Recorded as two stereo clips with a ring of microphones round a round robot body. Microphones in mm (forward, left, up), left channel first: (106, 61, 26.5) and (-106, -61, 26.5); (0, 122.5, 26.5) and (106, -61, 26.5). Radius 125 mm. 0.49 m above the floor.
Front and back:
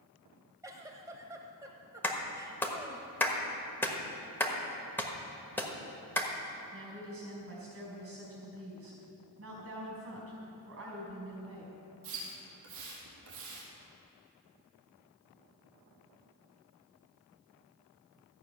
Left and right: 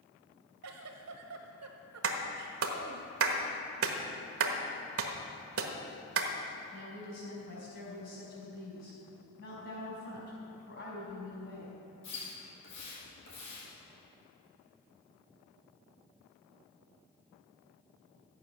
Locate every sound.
0.6 s a giggle: 70° right, 1.2 m
2.0 s a clap: 50° right, 1.2 m
6.7 s a woman speaking: 170° left, 4.5 m
12.0 s a splash: 170° left, 3 m